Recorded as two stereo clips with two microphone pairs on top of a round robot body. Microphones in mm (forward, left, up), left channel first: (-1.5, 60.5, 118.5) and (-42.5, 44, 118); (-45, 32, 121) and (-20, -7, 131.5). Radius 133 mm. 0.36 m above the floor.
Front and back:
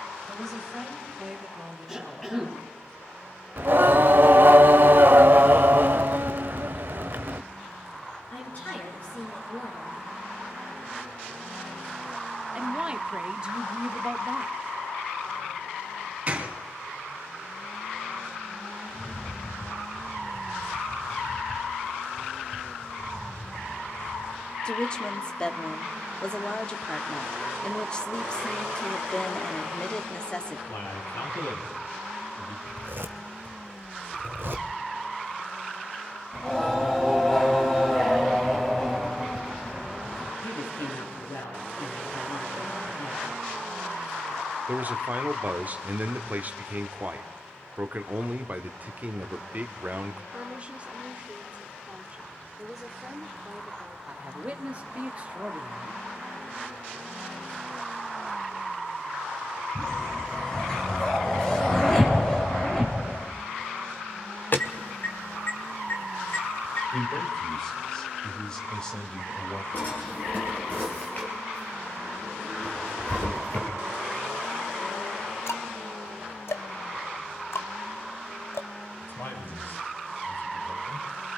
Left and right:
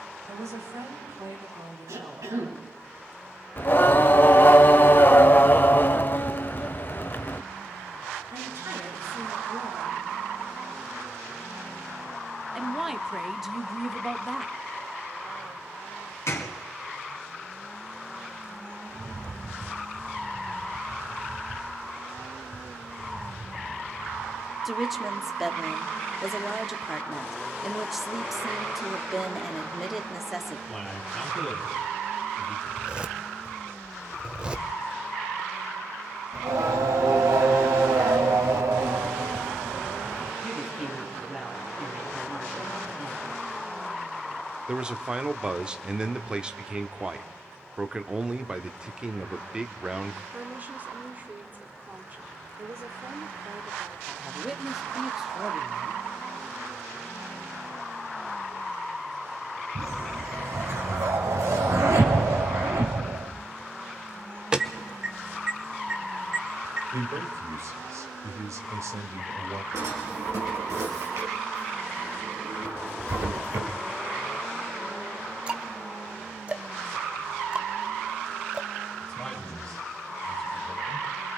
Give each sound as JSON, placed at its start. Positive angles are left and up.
{"t": 0.3, "sound": "a woman speaking", "azimuth_deg": -60, "distance_m": 3.5}
{"t": 1.9, "sound": "a cough", "azimuth_deg": -60, "distance_m": 4.5}
{"t": 3.6, "sound": "singing", "azimuth_deg": 165, "distance_m": 1.0}
{"t": 8.3, "sound": "a woman speaking", "azimuth_deg": -30, "distance_m": 7.5}
{"t": 12.6, "sound": "a woman speaking", "azimuth_deg": -165, "distance_m": 1.2}
{"t": 16.3, "sound": "a gunshot", "azimuth_deg": 145, "distance_m": 2.5}
{"t": 18.9, "sound": "a rattle", "azimuth_deg": -50, "distance_m": 3.0}
{"t": 24.6, "sound": "a woman speaking", "azimuth_deg": 55, "distance_m": 1.2}
{"t": 30.7, "sound": "a man speaking", "azimuth_deg": 40, "distance_m": 4.0}
{"t": 32.7, "sound": "a zipper", "azimuth_deg": -130, "distance_m": 1.1}
{"t": 36.3, "sound": "singing", "azimuth_deg": -60, "distance_m": 1.6}
{"t": 40.4, "sound": "a woman speaking", "azimuth_deg": 25, "distance_m": 6.5}
{"t": 44.7, "sound": "a man speaking", "azimuth_deg": -135, "distance_m": 1.1}
{"t": 50.3, "sound": "a woman speaking", "azimuth_deg": -110, "distance_m": 1.9}
{"t": 52.6, "sound": "a woman speaking", "azimuth_deg": -80, "distance_m": 1.4}
{"t": 54.1, "sound": "a man speaking", "azimuth_deg": -150, "distance_m": 1.3}
{"t": 59.8, "sound": "a whoosh", "azimuth_deg": -50, "distance_m": 2.5}
{"t": 64.5, "sound": "an alarm", "azimuth_deg": 20, "distance_m": 1.2}
{"t": 66.9, "sound": "a man speaking", "azimuth_deg": -50, "distance_m": 1.9}
{"t": 69.7, "sound": "a drawer", "azimuth_deg": -30, "distance_m": 4.0}
{"t": 75.5, "sound": "ticking", "azimuth_deg": 15, "distance_m": 0.9}
{"t": 79.0, "sound": "a man speaking", "azimuth_deg": 55, "distance_m": 8.5}